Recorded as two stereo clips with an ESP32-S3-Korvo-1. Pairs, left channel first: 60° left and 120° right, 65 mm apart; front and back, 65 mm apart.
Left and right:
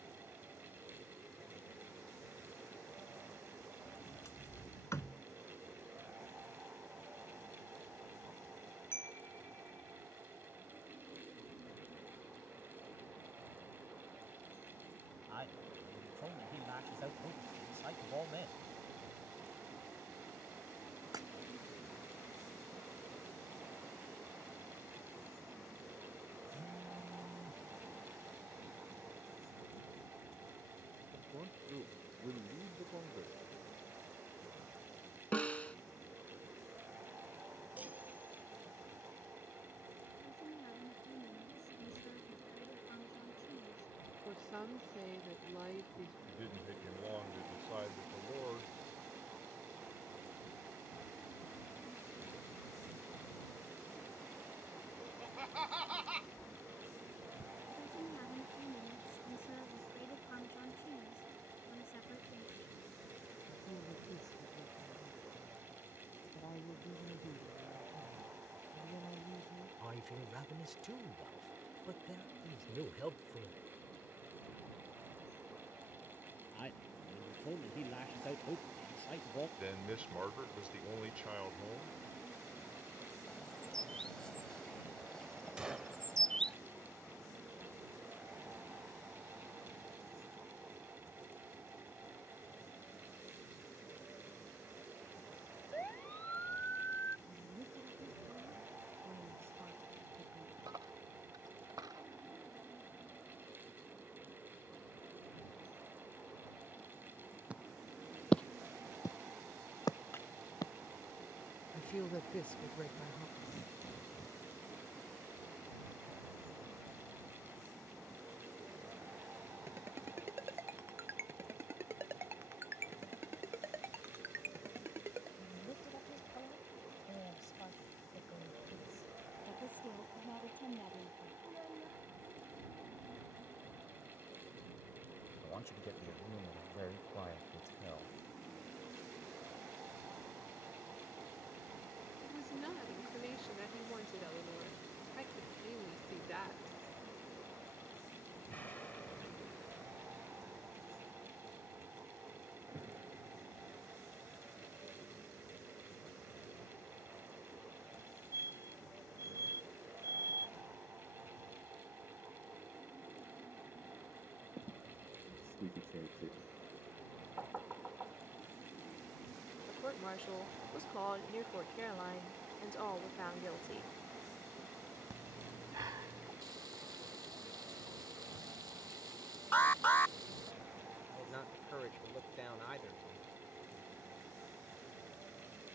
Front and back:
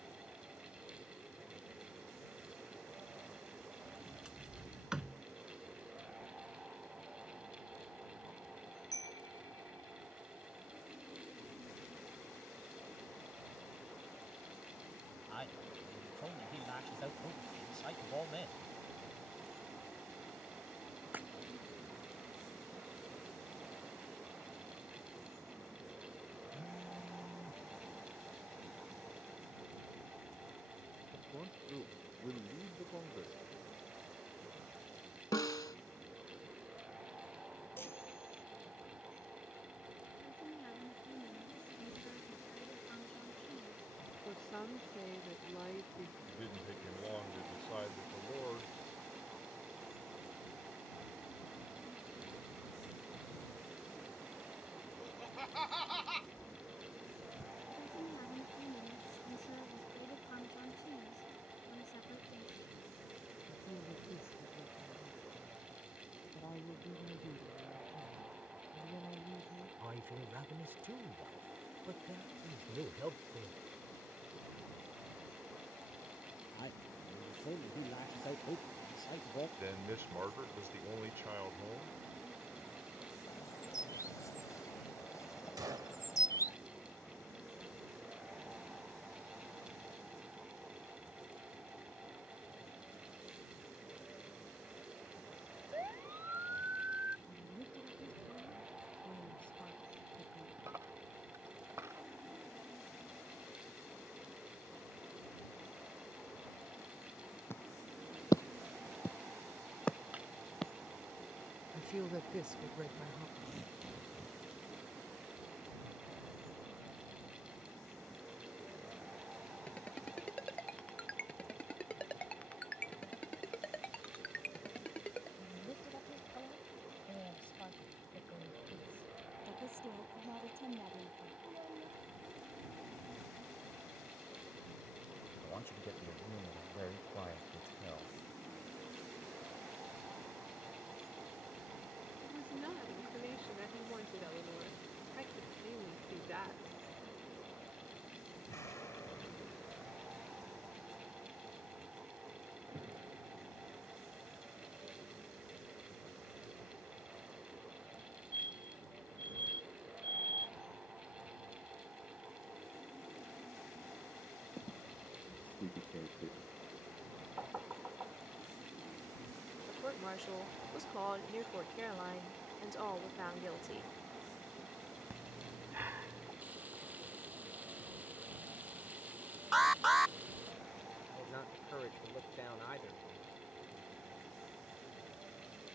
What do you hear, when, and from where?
3.9 s a sliding door: 100° left
8.9 s a chime: 10° left
15.3 s a man speaking: 80° right
21.1 s breaking glass: 120° right
26.5 s a phone buzzing: 10° right
31.1 s a man speaking: 90° right
35.3 s a snare drum: 5° right
37.8 s a chime: 55° right
40.2 s a woman speaking: 70° left
44.2 s a woman speaking: 60° right
46.3 s a man speaking: 70° right
55.0 s laughter: 85° right
56.4 s a whoosh: 10° right
57.8 s a woman speaking: 10° left
63.5 s a woman speaking: 50° left
69.8 s a man speaking: 160° left
76.5 s a man speaking: 5° right
79.6 s a man speaking: 175° right
83.3 s a bird: 15° right
85.6 s a gunshot: 165° left
95.7 s a siren: 130° left; by 97.2 s 115° left
97.3 s a woman speaking: 70° right
100.6 s a dropped coin: 135° right
107.5 s footsteps: 50° right; by 110.7 s 80° left
110.1 s breaking glass: 110° left
111.7 s a woman speaking: 115° left
113.4 s tearing paper: 85° left
119.7 s a ringtone: 70° right
125.4 s a woman speaking: 65° left
129.4 s a woman speaking: 125° left
131.4 s a child speaking: 175° left
135.4 s a man speaking: 40° left
142.2 s a woman speaking: 150° left
148.5 s an explosion: 10° left
152.7 s an alarm: 155° right
158.0 s a fire alarm: 55° left
164.6 s a squeak: 70° right
167.4 s knocking: 175° right
169.7 s a woman speaking: 100° left
175.1 s breathing: 125° right
176.4 s frying: 115° right
179.5 s an alarm: 95° left
181.1 s a man speaking: 5° right